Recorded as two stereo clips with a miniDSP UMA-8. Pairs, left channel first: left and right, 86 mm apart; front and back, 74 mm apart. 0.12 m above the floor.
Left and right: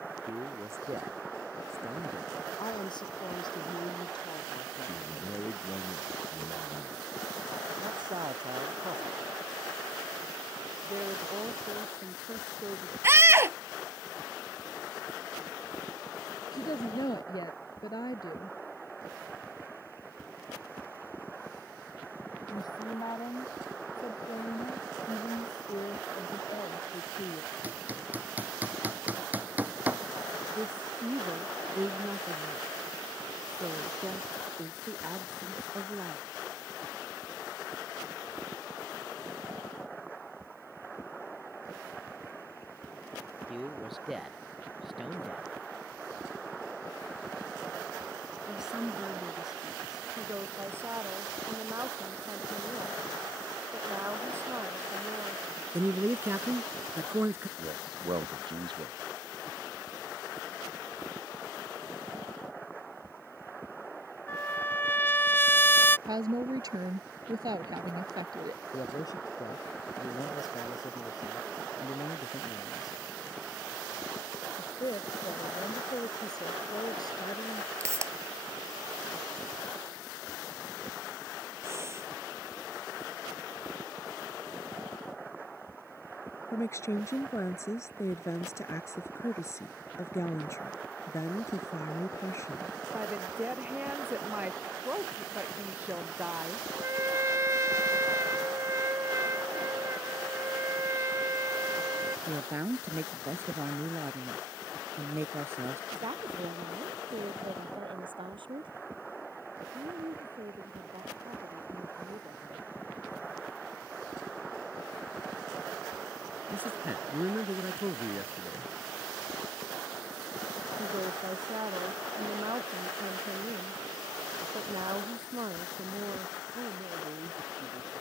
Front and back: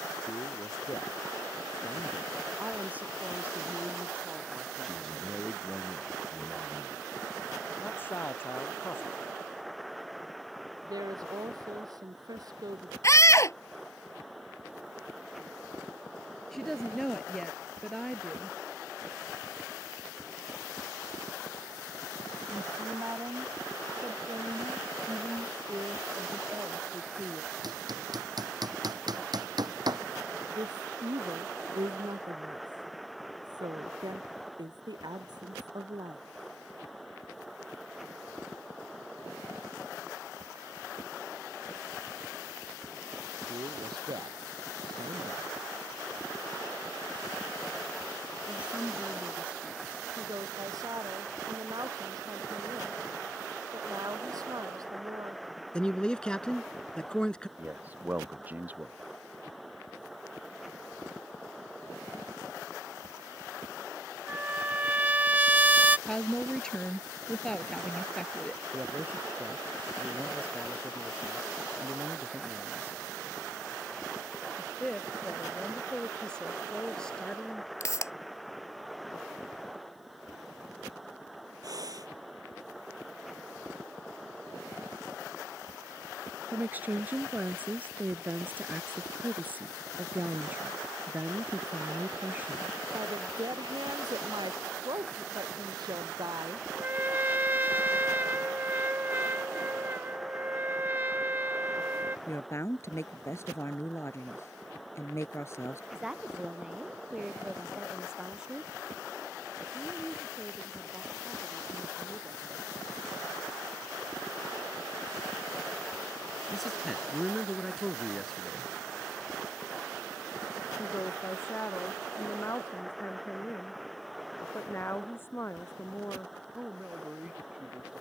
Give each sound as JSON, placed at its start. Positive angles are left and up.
{"t": 0.3, "sound": "a man speaking", "azimuth_deg": -35}
{"t": 2.6, "sound": "a woman speaking", "azimuth_deg": 115}
{"t": 4.8, "sound": "a man speaking", "azimuth_deg": 80}
{"t": 7.8, "sound": "a man speaking", "azimuth_deg": -60}
{"t": 10.8, "sound": "a woman speaking", "azimuth_deg": -150}
{"t": 13.0, "sound": "a scream", "azimuth_deg": -35}
{"t": 16.5, "sound": "a woman speaking", "azimuth_deg": 85}
{"t": 22.5, "sound": "a woman speaking", "azimuth_deg": 125}
{"t": 27.6, "sound": "hammering", "azimuth_deg": -160}
{"t": 30.6, "sound": "a woman speaking", "azimuth_deg": -160}
{"t": 43.5, "sound": "a man speaking", "azimuth_deg": 180}
{"t": 48.5, "sound": "a woman speaking", "azimuth_deg": -160}
{"t": 50.2, "sound": "a woman speaking", "azimuth_deg": -150}
{"t": 55.7, "sound": "a man speaking", "azimuth_deg": -65}
{"t": 57.6, "sound": "a man speaking", "azimuth_deg": -115}
{"t": 64.3, "sound": "a trumpet", "azimuth_deg": 130}
{"t": 66.1, "sound": "a woman speaking", "azimuth_deg": -75}
{"t": 68.7, "sound": "a man speaking", "azimuth_deg": 120}
{"t": 74.6, "sound": "a woman speaking", "azimuth_deg": 75}
{"t": 77.8, "sound": "a pop", "azimuth_deg": -40}
{"t": 81.6, "sound": "breathing", "azimuth_deg": -145}
{"t": 86.5, "sound": "a woman speaking", "azimuth_deg": 125}
{"t": 92.9, "sound": "a woman speaking", "azimuth_deg": -160}
{"t": 96.7, "sound": "a trumpet", "azimuth_deg": -125}
{"t": 102.3, "sound": "a woman speaking", "azimuth_deg": -40}
{"t": 105.9, "sound": "a woman speaking", "azimuth_deg": -100}
{"t": 109.7, "sound": "a woman speaking", "azimuth_deg": -85}
{"t": 116.5, "sound": "a man speaking", "azimuth_deg": -85}
{"t": 120.8, "sound": "a woman speaking", "azimuth_deg": -60}
{"t": 126.5, "sound": "a man speaking", "azimuth_deg": -100}